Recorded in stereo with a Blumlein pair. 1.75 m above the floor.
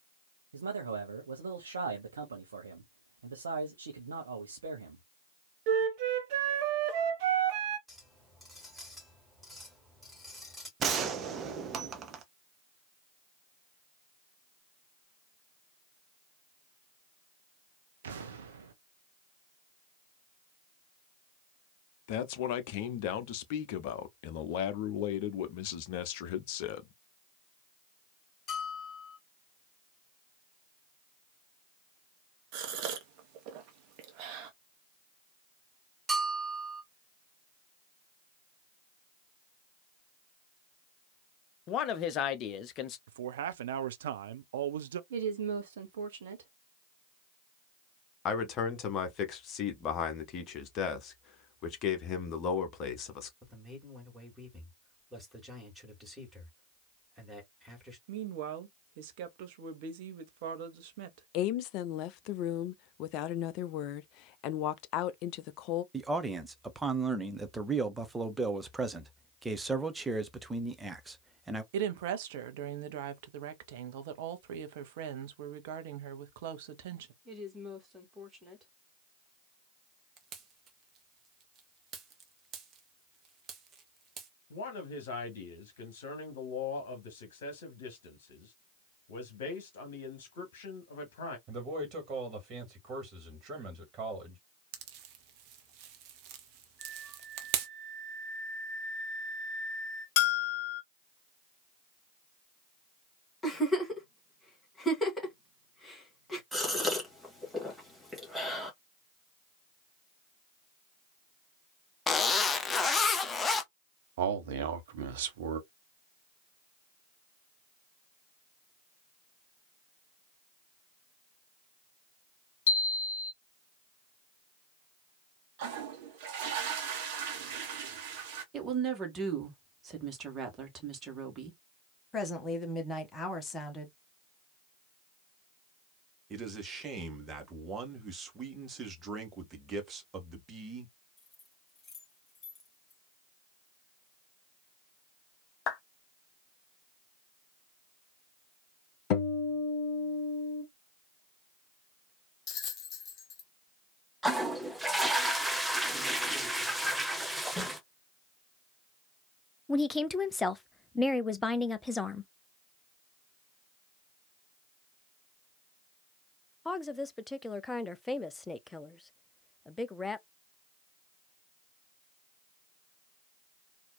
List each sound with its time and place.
0.5 s a man speaking: 65° right, 1.0 m
5.7 s a flute: 45° right, 1.1 m
7.9 s a clink: straight ahead, 3 m
10.8 s a gunshot: 25° right, 0.9 m
18.0 s an explosion: 65° right, 0.9 m
22.1 s a man speaking: 50° left, 0.7 m
28.5 s a bell: 30° left, 2 m
32.5 s a gasp: 40° right, 1.2 m
36.1 s a bell: 10° right, 1.4 m
41.7 s a man speaking: 35° left, 0.8 m
43.1 s a man speaking: 60° right, 0.5 m
45.1 s a woman speaking: 55° right, 1.1 m
48.2 s a man speaking: 30° left, 1.3 m
53.4 s a man speaking: straight ahead, 3 m
58.1 s a woman speaking: 50° right, 1.1 m
61.3 s a woman speaking: 40° left, 0.6 m
65.9 s a man speaking: 10° right, 0.7 m
71.7 s a woman speaking: 50° right, 0.9 m
77.2 s a woman speaking: 15° right, 2.0 m
80.2 s a pop: 25° right, 1.1 m
84.5 s a man speaking: 55° left, 1.3 m
91.5 s a man speaking: 30° right, 1.9 m
94.7 s a pop: 45° right, 1.0 m
96.8 s a flute: straight ahead, 1.8 m
100.2 s a bell: 50° left, 0.9 m
103.4 s a giggle: 5° left, 2 m
106.5 s a gasp: straight ahead, 1.8 m
112.1 s a zipper: 15° left, 0.8 m
114.2 s a man speaking: 55° right, 1.2 m
122.7 s a chime: 60° left, 1.1 m
125.6 s a toilet flushing: 50° right, 1.3 m
128.5 s a woman speaking: 25° right, 1.6 m
132.1 s a woman speaking: 15° left, 1.7 m
136.3 s a man speaking: 20° right, 1.5 m
141.2 s keys jangling: 15° left, 2.5 m
145.7 s a clap: 35° left, 1.2 m
149.1 s a guitar: 40° left, 1.8 m
152.5 s a bell: 30° left, 1.3 m
154.2 s a toilet flushing: straight ahead, 0.7 m
159.7 s a woman speaking: 10° left, 0.6 m
166.7 s a woman speaking: 10° left, 0.5 m